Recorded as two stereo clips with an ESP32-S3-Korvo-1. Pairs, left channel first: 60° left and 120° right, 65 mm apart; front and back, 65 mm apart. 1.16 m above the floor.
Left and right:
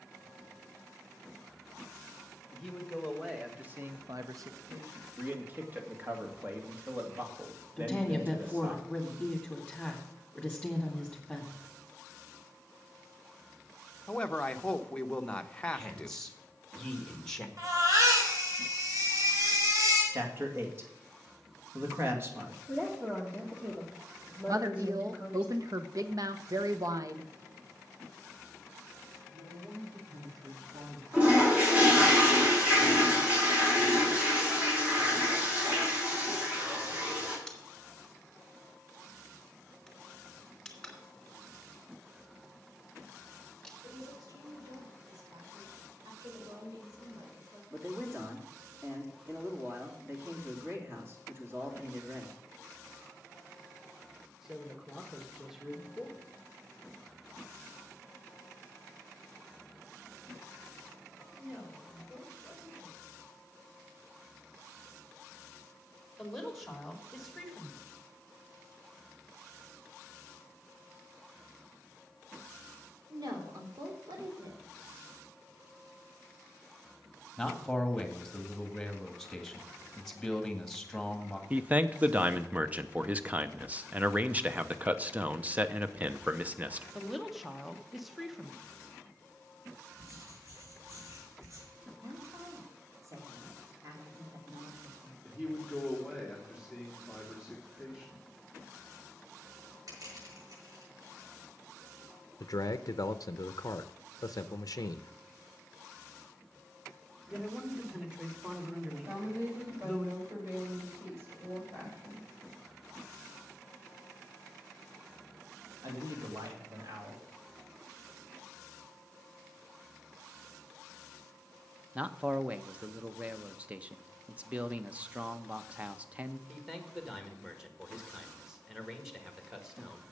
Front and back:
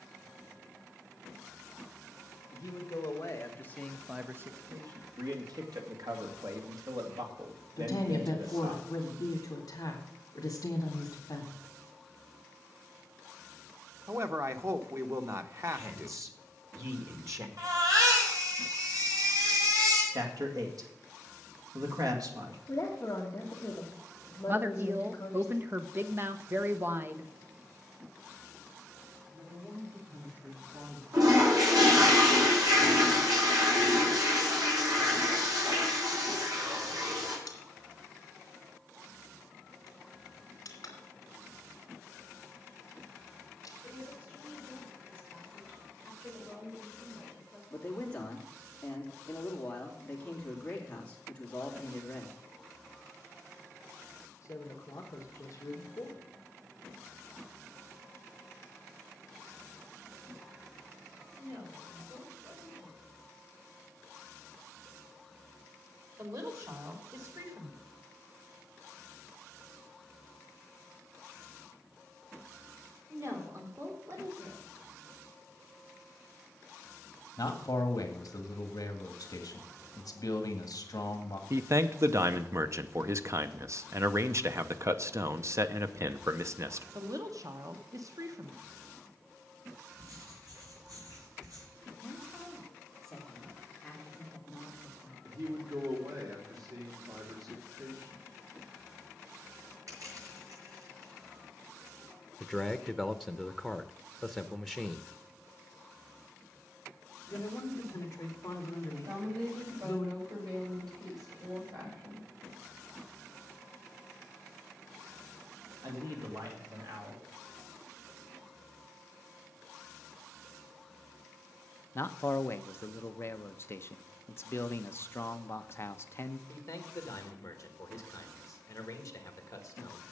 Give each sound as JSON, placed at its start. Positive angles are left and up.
{"t": 2.5, "sound": "a man speaking", "azimuth_deg": -30, "distance_m": 2.5}
{"t": 5.2, "sound": "a man speaking", "azimuth_deg": 180, "distance_m": 2.0}
{"t": 7.8, "sound": "a woman speaking", "azimuth_deg": -25, "distance_m": 2.0}
{"t": 14.1, "sound": "a man speaking", "azimuth_deg": 135, "distance_m": 0.8}
{"t": 15.7, "sound": "a woman speaking", "azimuth_deg": 140, "distance_m": 1.3}
{"t": 17.6, "sound": "a baby crying", "azimuth_deg": -155, "distance_m": 4.0}
{"t": 20.1, "sound": "a man speaking", "azimuth_deg": -170, "distance_m": 2.0}
{"t": 22.7, "sound": "a woman speaking", "azimuth_deg": -55, "distance_m": 1.8}
{"t": 24.5, "sound": "a woman speaking", "azimuth_deg": -130, "distance_m": 0.9}
{"t": 29.3, "sound": "a man speaking", "azimuth_deg": -120, "distance_m": 3.0}
{"t": 31.1, "sound": "a toilet flushing", "azimuth_deg": 175, "distance_m": 4.0}
{"t": 37.5, "sound": "a pop", "azimuth_deg": -25, "distance_m": 2.5}
{"t": 43.8, "sound": "a woman speaking", "azimuth_deg": -110, "distance_m": 4.5}
{"t": 47.7, "sound": "a man speaking", "azimuth_deg": -70, "distance_m": 3.0}
{"t": 54.4, "sound": "a man speaking", "azimuth_deg": -35, "distance_m": 1.3}
{"t": 61.4, "sound": "a woman speaking", "azimuth_deg": 175, "distance_m": 5.5}
{"t": 66.2, "sound": "a woman speaking", "azimuth_deg": 150, "distance_m": 2.5}
{"t": 73.1, "sound": "a woman speaking", "azimuth_deg": -135, "distance_m": 3.0}
{"t": 77.4, "sound": "a man speaking", "azimuth_deg": -25, "distance_m": 1.6}
{"t": 81.5, "sound": "a man speaking", "azimuth_deg": -175, "distance_m": 0.7}
{"t": 86.9, "sound": "a woman speaking", "azimuth_deg": 155, "distance_m": 0.8}
{"t": 90.0, "sound": "writing", "azimuth_deg": -160, "distance_m": 4.0}
{"t": 92.0, "sound": "a woman speaking", "azimuth_deg": -80, "distance_m": 3.0}
{"t": 95.2, "sound": "a man speaking", "azimuth_deg": 170, "distance_m": 3.0}
{"t": 99.9, "sound": "crushing", "azimuth_deg": -150, "distance_m": 7.0}
{"t": 102.4, "sound": "a man speaking", "azimuth_deg": 90, "distance_m": 0.5}
{"t": 107.3, "sound": "a man speaking", "azimuth_deg": -45, "distance_m": 2.0}
{"t": 109.0, "sound": "a woman speaking", "azimuth_deg": -175, "distance_m": 5.5}
{"t": 115.8, "sound": "a man speaking", "azimuth_deg": -150, "distance_m": 2.0}
{"t": 122.0, "sound": "a man speaking", "azimuth_deg": -50, "distance_m": 0.6}
{"t": 126.5, "sound": "a man speaking", "azimuth_deg": -40, "distance_m": 1.8}